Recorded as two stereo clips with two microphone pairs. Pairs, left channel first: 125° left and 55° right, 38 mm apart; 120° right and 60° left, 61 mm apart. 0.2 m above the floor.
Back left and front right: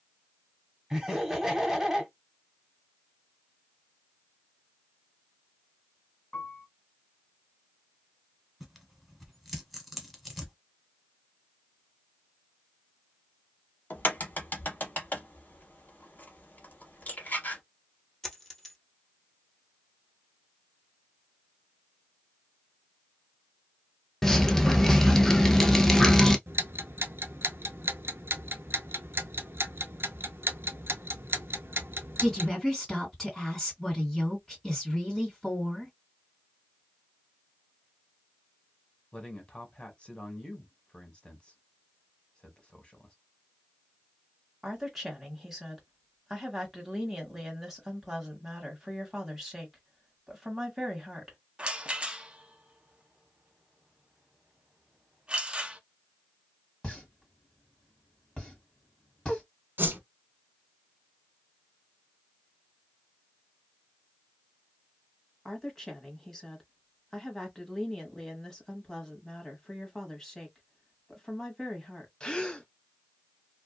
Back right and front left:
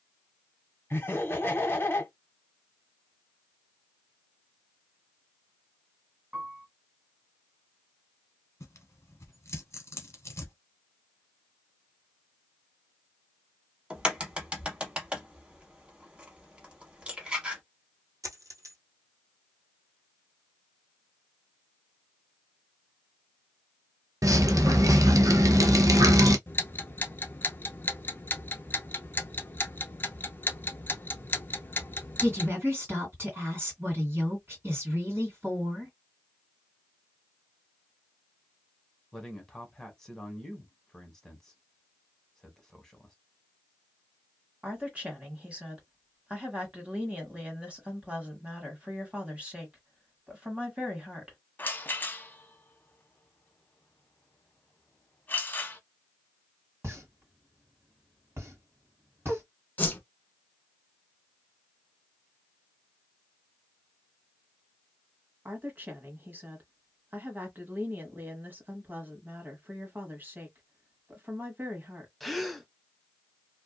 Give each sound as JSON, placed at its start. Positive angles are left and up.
{"t": 0.9, "sound": "laughter", "azimuth_deg": -125, "distance_m": 1.2}
{"t": 6.3, "sound": "a piano", "azimuth_deg": 115, "distance_m": 1.9}
{"t": 8.6, "sound": "tearing paper", "azimuth_deg": -145, "distance_m": 1.3}
{"t": 13.9, "sound": "a crack", "azimuth_deg": 125, "distance_m": 0.9}
{"t": 18.2, "sound": "a dropped coin", "azimuth_deg": 40, "distance_m": 1.3}
{"t": 24.2, "sound": "dripping", "azimuth_deg": 45, "distance_m": 0.6}
{"t": 26.5, "sound": "ticking", "azimuth_deg": -65, "distance_m": 0.5}
{"t": 32.2, "sound": "a woman speaking", "azimuth_deg": 50, "distance_m": 2.0}
{"t": 39.1, "sound": "a man speaking", "azimuth_deg": 165, "distance_m": 1.1}
{"t": 44.6, "sound": "a woman speaking", "azimuth_deg": 20, "distance_m": 1.4}
{"t": 51.6, "sound": "a rattle", "azimuth_deg": -95, "distance_m": 0.5}
{"t": 56.8, "sound": "a pop", "azimuth_deg": 60, "distance_m": 1.7}
{"t": 59.8, "sound": "a whoosh", "azimuth_deg": -60, "distance_m": 0.7}
{"t": 65.5, "sound": "a woman speaking", "azimuth_deg": 50, "distance_m": 1.2}
{"t": 72.2, "sound": "a gasp", "azimuth_deg": 145, "distance_m": 0.5}